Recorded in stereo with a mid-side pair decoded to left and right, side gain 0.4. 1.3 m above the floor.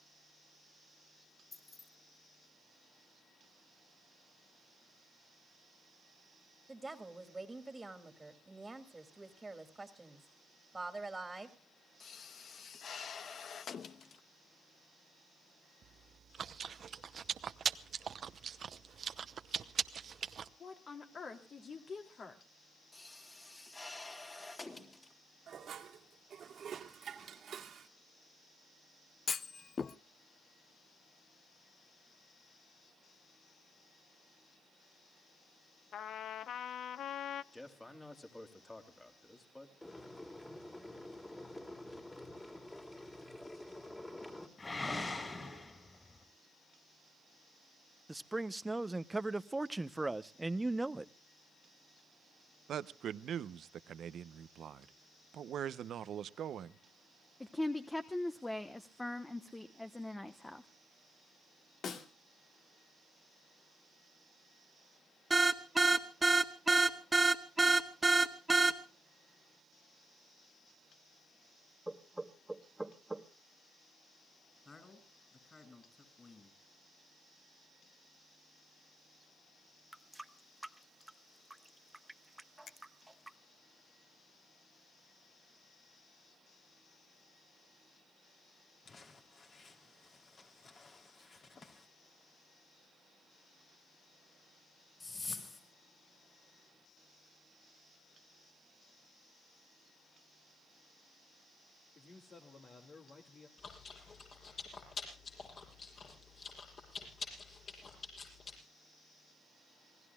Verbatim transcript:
The devil was waiting for the onlooker in the answers to his careless questions. Father alive? What on earth did you give her? Jeff, I'm not supposed to talk about this, but... The spring snows uncovered a fortune for us, and you know it. That's good news, the Canadian replied. But where's the Nautilus going? It can be kept in this way as firm and sweet as in an ice house. If you settle the matter, write me a...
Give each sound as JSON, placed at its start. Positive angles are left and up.
{"t": 1.5, "sound": "keys jangling", "azimuth_deg": 25, "distance_m": 5.5}
{"t": 6.7, "sound": "a woman speaking", "azimuth_deg": -20, "distance_m": 2.5}
{"t": 12.0, "sound": "a pop", "azimuth_deg": 60, "distance_m": 1.0}
{"t": 15.8, "sound": "chewing", "azimuth_deg": -55, "distance_m": 0.9}
{"t": 20.6, "sound": "a woman speaking", "azimuth_deg": 45, "distance_m": 3.0}
{"t": 22.9, "sound": "a pop", "azimuth_deg": 25, "distance_m": 3.5}
{"t": 25.5, "sound": "dishes clattering", "azimuth_deg": -65, "distance_m": 2.0}
{"t": 29.3, "sound": "a clunk", "azimuth_deg": 45, "distance_m": 0.7}
{"t": 35.9, "sound": "a trumpet", "azimuth_deg": 65, "distance_m": 0.5}
{"t": 37.5, "sound": "a man speaking", "azimuth_deg": 15, "distance_m": 2.5}
{"t": 39.8, "sound": "boiling", "azimuth_deg": 15, "distance_m": 3.0}
{"t": 44.6, "sound": "a whoosh", "azimuth_deg": 25, "distance_m": 5.0}
{"t": 48.1, "sound": "a man speaking", "azimuth_deg": -15, "distance_m": 0.8}
{"t": 52.7, "sound": "a man speaking", "azimuth_deg": -65, "distance_m": 0.8}
{"t": 57.4, "sound": "a woman speaking", "azimuth_deg": 15, "distance_m": 1.1}
{"t": 61.8, "sound": "a snare drum", "azimuth_deg": 65, "distance_m": 2.5}
{"t": 65.3, "sound": "an alarm", "azimuth_deg": -25, "distance_m": 1.7}
{"t": 71.9, "sound": "knocking", "azimuth_deg": -15, "distance_m": 1.4}
{"t": 74.7, "sound": "a man speaking", "azimuth_deg": 30, "distance_m": 7.0}
{"t": 79.9, "sound": "a running tap", "azimuth_deg": -10, "distance_m": 0.9}
{"t": 82.7, "sound": "a finger snap", "azimuth_deg": 60, "distance_m": 1.5}
{"t": 88.8, "sound": "crumpling", "azimuth_deg": 45, "distance_m": 3.0}
{"t": 95.0, "sound": "a whoosh", "azimuth_deg": 30, "distance_m": 6.0}
{"t": 102.0, "sound": "a man speaking", "azimuth_deg": 45, "distance_m": 2.5}
{"t": 103.6, "sound": "chewing", "azimuth_deg": 50, "distance_m": 7.0}